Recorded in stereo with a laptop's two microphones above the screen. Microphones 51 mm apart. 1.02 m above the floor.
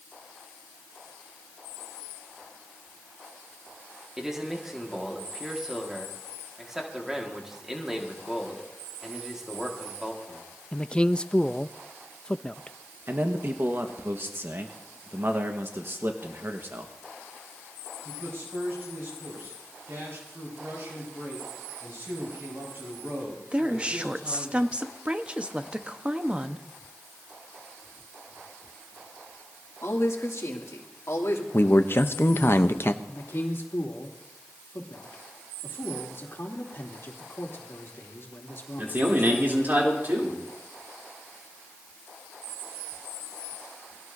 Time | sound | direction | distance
4.2 | a man speaking | 10° right (ahead or behind) | 1.7 m
10.7 | a man speaking | 20° left (ahead or behind) | 0.5 m
13.1 | a man speaking | 45° right (ahead or behind) | 1.2 m
18.1 | a man speaking | 55° right (ahead or behind) | 5 m
23.5 | a woman speaking | 20° right (ahead or behind) | 1.0 m
29.8 | a man speaking | 70° left (ahead or behind) | 2 m
31.5 | a man speaking | 45° left (ahead or behind) | 0.6 m
33.1 | a man speaking | 55° left (ahead or behind) | 2.5 m
38.8 | a man speaking | 45° right (ahead or behind) | 3 m